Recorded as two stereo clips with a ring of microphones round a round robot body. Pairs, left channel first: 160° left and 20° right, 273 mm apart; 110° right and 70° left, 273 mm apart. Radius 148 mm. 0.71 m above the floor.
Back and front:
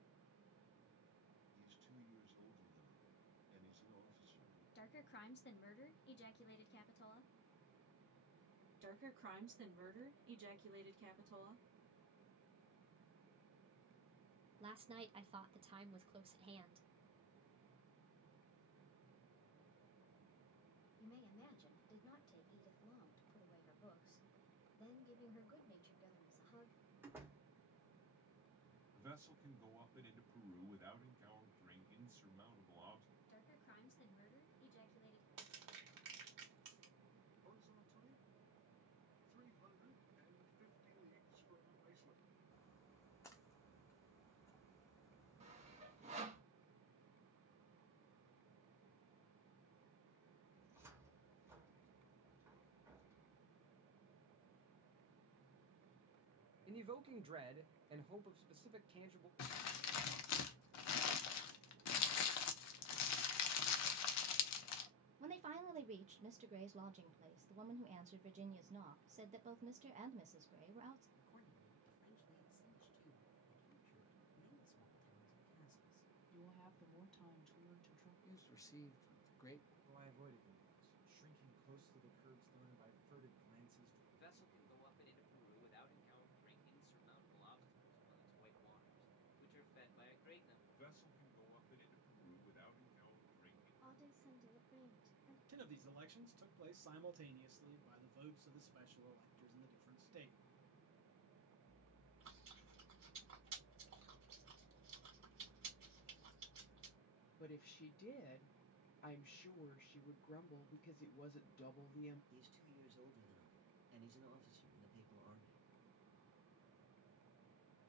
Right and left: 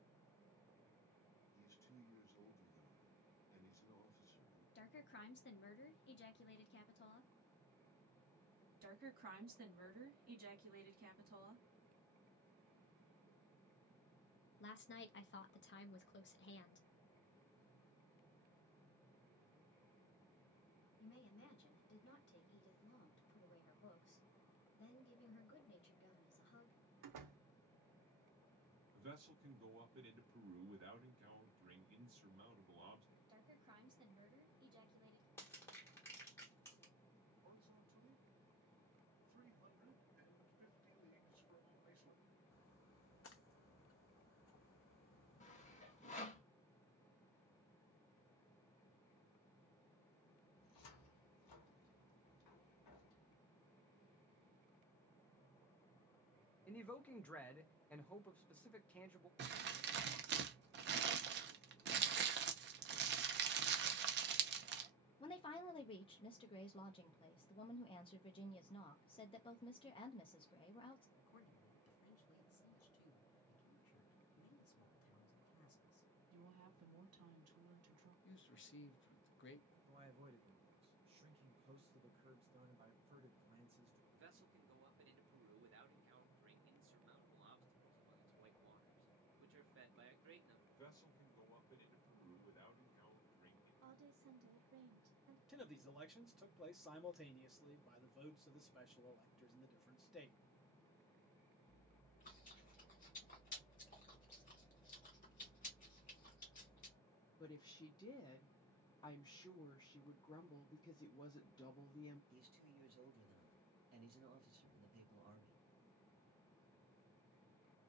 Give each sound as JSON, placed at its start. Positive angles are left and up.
{"t": 1.5, "sound": "a man speaking", "azimuth_deg": -35, "distance_m": 1.1}
{"t": 4.8, "sound": "a woman speaking", "azimuth_deg": -155, "distance_m": 0.8}
{"t": 8.8, "sound": "a woman speaking", "azimuth_deg": 15, "distance_m": 1.9}
{"t": 14.6, "sound": "a woman speaking", "azimuth_deg": -85, "distance_m": 0.6}
{"t": 21.0, "sound": "a woman speaking", "azimuth_deg": -135, "distance_m": 1.3}
{"t": 27.0, "sound": "a door slam", "azimuth_deg": 60, "distance_m": 0.8}
{"t": 28.9, "sound": "a man speaking", "azimuth_deg": 50, "distance_m": 1.4}
{"t": 33.3, "sound": "a woman speaking", "azimuth_deg": 135, "distance_m": 1.3}
{"t": 35.4, "sound": "crushing", "azimuth_deg": -30, "distance_m": 1.2}
{"t": 37.4, "sound": "a man speaking", "azimuth_deg": 15, "distance_m": 1.8}
{"t": 42.5, "sound": "a splash", "azimuth_deg": -125, "distance_m": 0.9}
{"t": 45.4, "sound": "sawing", "azimuth_deg": -70, "distance_m": 0.9}
{"t": 50.6, "sound": "a cupboard door", "azimuth_deg": -105, "distance_m": 0.6}
{"t": 56.7, "sound": "a man speaking", "azimuth_deg": -35, "distance_m": 0.7}
{"t": 59.4, "sound": "crumpling", "azimuth_deg": 120, "distance_m": 0.5}
{"t": 65.2, "sound": "a woman speaking", "azimuth_deg": -60, "distance_m": 0.6}
{"t": 71.2, "sound": "a man speaking", "azimuth_deg": -140, "distance_m": 1.3}
{"t": 76.3, "sound": "a woman speaking", "azimuth_deg": 70, "distance_m": 1.3}
{"t": 78.2, "sound": "a man speaking", "azimuth_deg": -130, "distance_m": 0.7}
{"t": 79.9, "sound": "a man speaking", "azimuth_deg": 10, "distance_m": 0.9}
{"t": 84.1, "sound": "a man speaking", "azimuth_deg": 110, "distance_m": 1.1}
{"t": 90.7, "sound": "a man speaking", "azimuth_deg": 180, "distance_m": 1.2}
{"t": 93.8, "sound": "a woman speaking", "azimuth_deg": 65, "distance_m": 0.6}
{"t": 95.5, "sound": "a man speaking", "azimuth_deg": -20, "distance_m": 1.1}
{"t": 101.7, "sound": "chewing", "azimuth_deg": -55, "distance_m": 1.6}
{"t": 107.4, "sound": "a woman speaking", "azimuth_deg": 180, "distance_m": 0.8}
{"t": 112.3, "sound": "a man speaking", "azimuth_deg": 15, "distance_m": 1.8}